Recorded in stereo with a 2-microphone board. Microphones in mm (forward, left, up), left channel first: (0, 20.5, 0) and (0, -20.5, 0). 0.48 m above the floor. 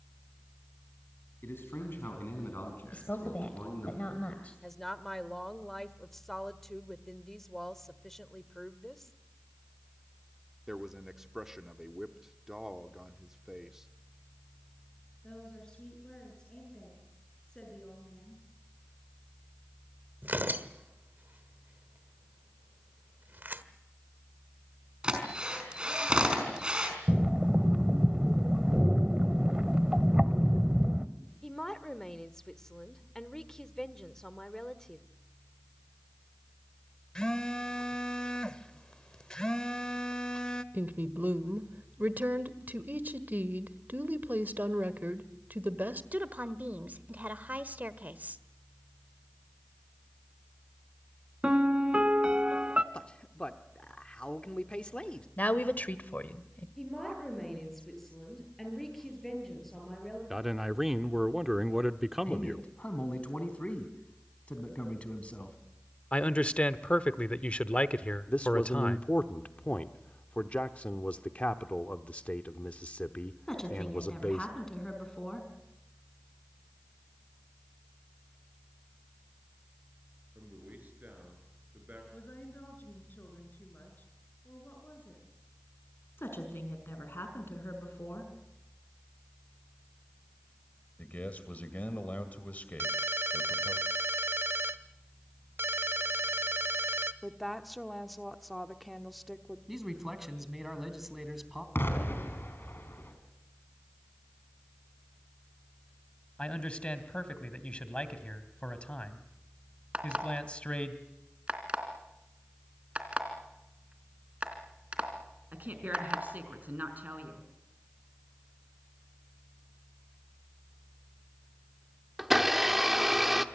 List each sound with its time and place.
1.4 s a man speaking: 70° left (ahead or behind), 4.5 m; by 3.9 s 50° left (ahead or behind), 7 m
2.9 s a woman speaking: 35° left (ahead or behind), 2.5 m
4.6 s a woman speaking: 5° left (ahead or behind), 1.3 m
10.7 s a man speaking: 10° right (ahead or behind), 1.1 m
15.2 s a woman speaking: 25° left (ahead or behind), 8 m
20.2 s tearing paper: 55° right (ahead or behind), 1.3 m
25.0 s a drill: 20° right (ahead or behind), 5 m
27.1 s breathing: 20° right (ahead or behind), 0.8 m
31.4 s a woman speaking: 15° left (ahead or behind), 1.4 m
37.1 s a phone buzzing: 20° left (ahead or behind), 0.9 m
40.7 s a woman speaking: 55° right (ahead or behind), 1.5 m
46.1 s a woman speaking: 50° right (ahead or behind), 1.3 m
51.4 s a piano: 25° right (ahead or behind), 1.0 m
52.9 s a man speaking: 25° left (ahead or behind), 1.1 m
55.4 s a woman speaking: 45° left (ahead or behind), 1.5 m
56.8 s a woman speaking: 10° left (ahead or behind), 10 m
60.3 s a man speaking: 10° right (ahead or behind), 0.8 m
62.3 s a man speaking: 35° left (ahead or behind), 3.5 m
66.1 s a man speaking: 35° left (ahead or behind), 1.0 m
68.3 s a man speaking: 35° left (ahead or behind), 1.0 m
73.5 s a woman speaking: 15° left (ahead or behind), 6 m
80.3 s a man speaking: 45° right (ahead or behind), 8.5 m
82.1 s a woman speaking: 55° left (ahead or behind), 6.5 m
86.2 s a woman speaking: 80° left, 5.5 m
91.0 s a man speaking: 40° left (ahead or behind), 2 m
92.8 s a ringtone: 75° right (ahead or behind), 0.9 m
97.2 s a woman speaking: centre (ahead or behind), 1.3 m
99.7 s a man speaking: 5° right (ahead or behind), 3.5 m
101.8 s an explosion: 75° left (ahead or behind), 4 m
106.4 s a man speaking: 25° left (ahead or behind), 2.5 m
109.9 s an alarm clock: 35° right (ahead or behind), 3 m
115.5 s a woman speaking: 50° right (ahead or behind), 5 m
122.2 s a blender: 10° right (ahead or behind), 1.1 m